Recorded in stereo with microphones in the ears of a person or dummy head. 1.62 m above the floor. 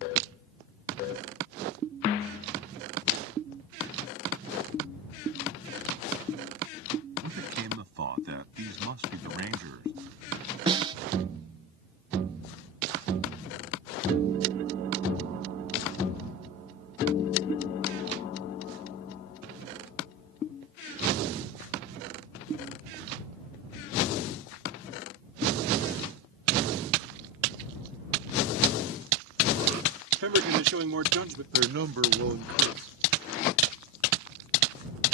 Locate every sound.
7.2 s a man speaking: 65° right (ahead or behind)
10.7 s a snare drum: 20° right (ahead or behind)
30.2 s a man speaking: 75° right (ahead or behind)
31.5 s a man speaking: 65° right (ahead or behind)